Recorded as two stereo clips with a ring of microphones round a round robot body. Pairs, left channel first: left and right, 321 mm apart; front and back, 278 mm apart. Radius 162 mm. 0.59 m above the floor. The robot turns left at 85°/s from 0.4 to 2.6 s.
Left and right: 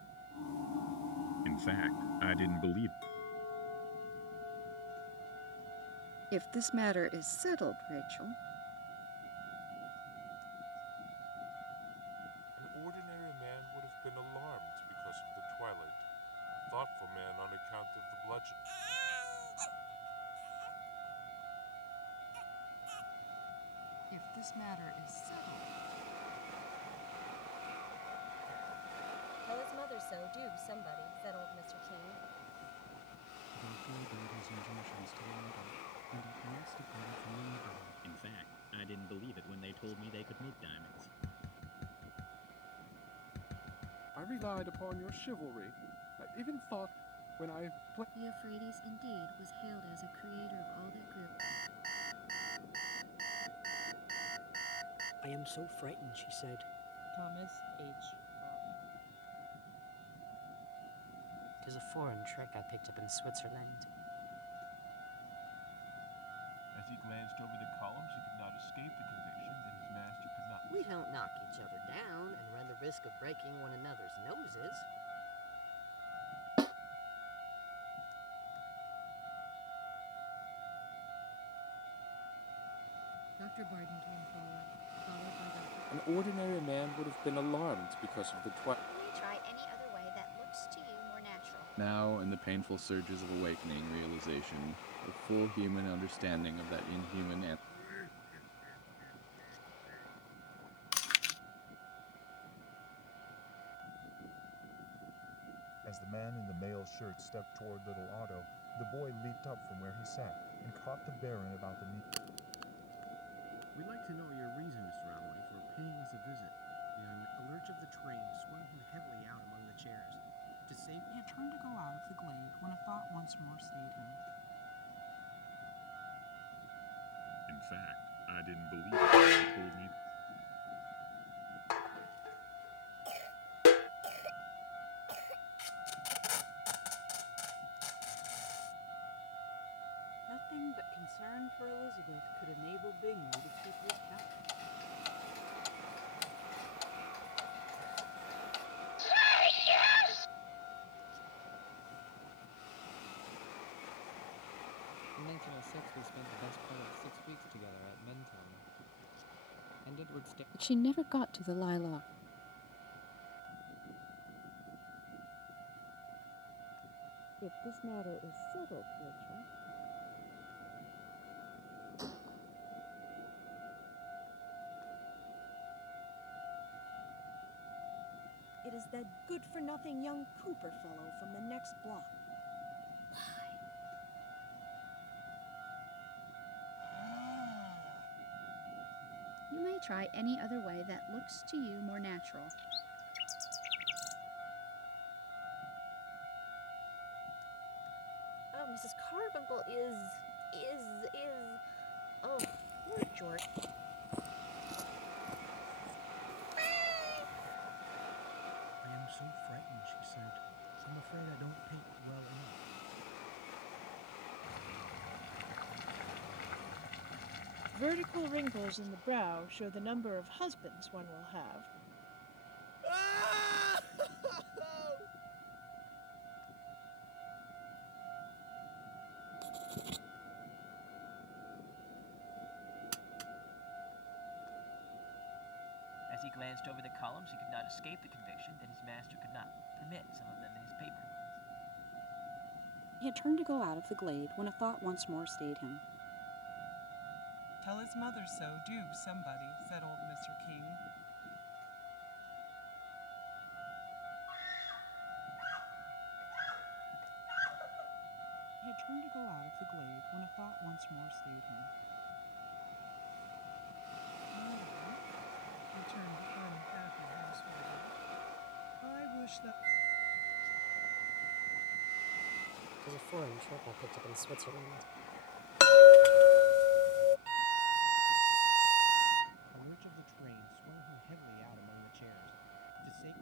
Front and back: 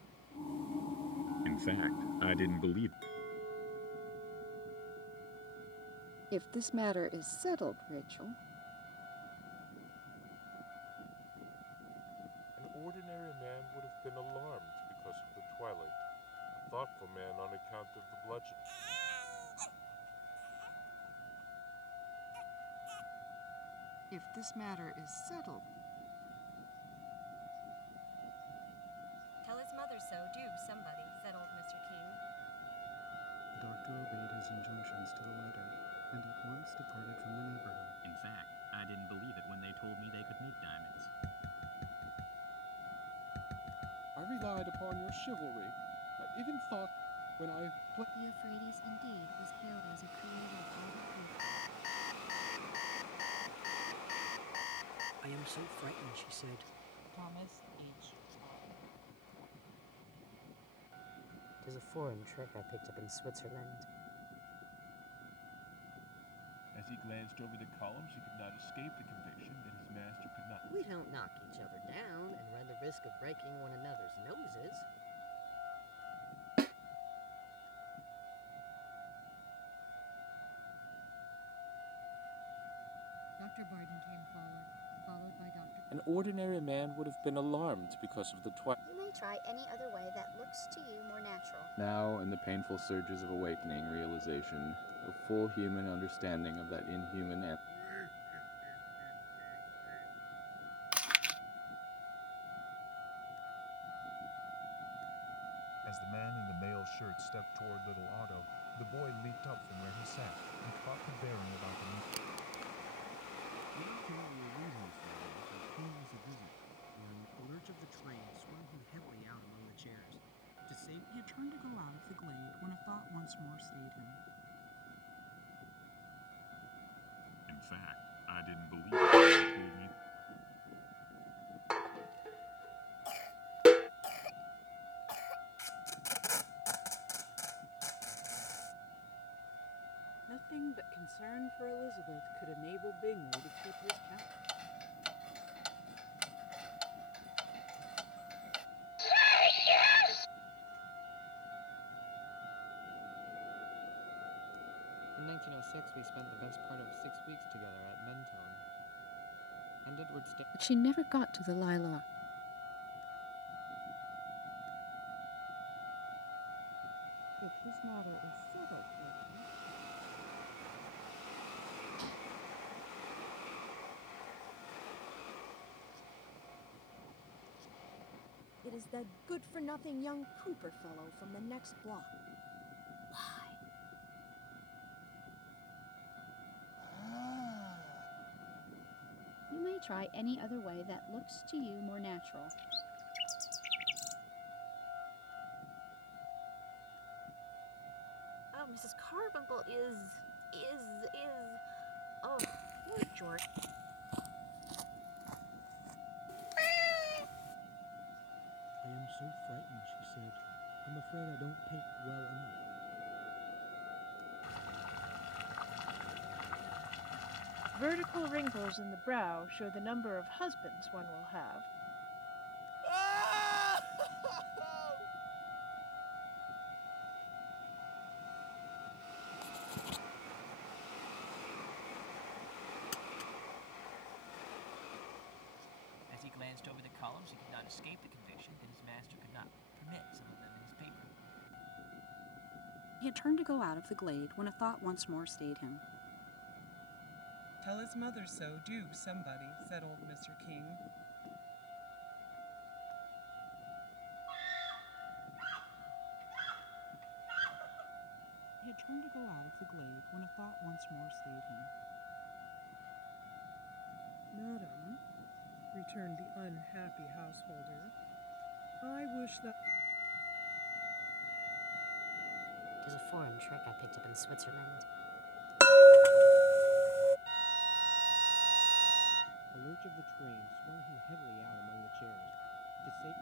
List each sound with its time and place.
1.4 s a man speaking: 140° left; by 2.9 s 40° left
3.0 s a clink: 135° left
6.3 s a woman speaking: 115° right
12.6 s a man speaking: 85° right
18.6 s a baby crying: 135° right
24.1 s a woman speaking: 90° left
29.4 s a woman speaking: 170° left
33.5 s a man speaking: 135° left
38.0 s a man speaking: 160° left
41.2 s tapping: 140° left
44.2 s a man speaking: 165° left
48.1 s a woman speaking: 40° right
51.4 s an alarm clock: 25° right
55.2 s a man speaking: 160° left
57.1 s a woman speaking: 150° right
61.6 s a woman speaking: 100° right
66.7 s a man speaking: 60° left
70.7 s a woman speaking: 130° right
76.6 s a snare drum: 155° right
83.4 s a woman speaking: 140° right
85.9 s a man speaking: 145° left
88.8 s a woman speaking: 100° left
91.8 s a man speaking: 75° right
97.7 s laughter: 140° left
100.9 s chewing: 95° left
105.8 s a man speaking: 10° left
112.1 s a crack: 135° right
113.8 s a man speaking: 140° right
117.4 s a man speaking: 45° right
121.1 s a woman speaking: 135° left
127.5 s a man speaking: 30° right
128.9 s dishes clattering: 95° left
133.1 s a cough: 20° right
135.6 s tape being pulled: 80° left
140.3 s a woman speaking: 50° left
143.3 s ticking: 95° left
149.0 s a scream: 45° left
155.2 s a man speaking: 140° left
160.5 s a woman speaking: 25° left
167.4 s a woman speaking: 165° left
172.0 s a gunshot: 170° right
178.6 s a woman speaking: 50° left
183.1 s whispering: 25° right
186.8 s a blender: 75° left
189.5 s a woman speaking: 60° right
192.5 s a bird: 60° left
198.5 s a woman speaking: 150° left
202.4 s footsteps: 140° left; by 206.0 s 165° right
206.3 s a cat meowing: 15° right
208.8 s a man speaking: 105° right
214.4 s boiling: 30° left
217.8 s a woman speaking: 105° right
222.8 s crying: 150° right
229.4 s writing: 30° right
232.9 s crumpling: 55° right
236.1 s a man speaking: 175° left
243.0 s a woman speaking: 20° right
247.6 s a woman speaking: 130° left
254.3 s a scream: 170° left
258.6 s a woman speaking: 50° right
264.3 s a woman speaking: 95° left
269.6 s a flute: 80° right
272.8 s a woman speaking: 165° right
275.6 s a chime: 100° left
277.3 s a violin: 120° right
279.5 s a man speaking: 75° right